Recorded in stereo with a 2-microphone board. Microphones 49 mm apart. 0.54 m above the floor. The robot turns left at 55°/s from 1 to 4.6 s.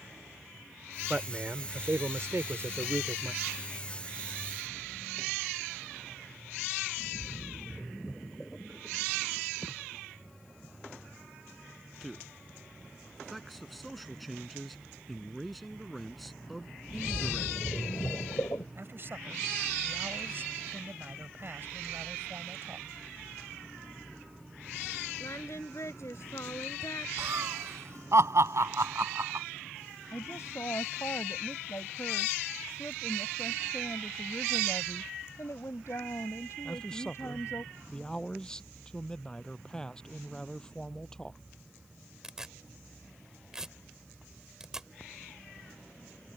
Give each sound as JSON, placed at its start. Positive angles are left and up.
{"t": 1.1, "sound": "a man speaking", "azimuth_deg": -20}
{"t": 7.0, "sound": "a splash", "side_deg": 5}
{"t": 12.0, "sound": "a man speaking", "side_deg": 0}
{"t": 16.9, "sound": "a splash", "side_deg": 80}
{"t": 18.8, "sound": "a man speaking", "side_deg": -45}
{"t": 25.2, "sound": "singing", "side_deg": 65}
{"t": 27.2, "sound": "laughter", "side_deg": -65}
{"t": 30.1, "sound": "a woman speaking", "side_deg": 70}
{"t": 36.6, "sound": "a man speaking", "side_deg": 15}
{"t": 42.2, "sound": "tearing paper", "side_deg": -10}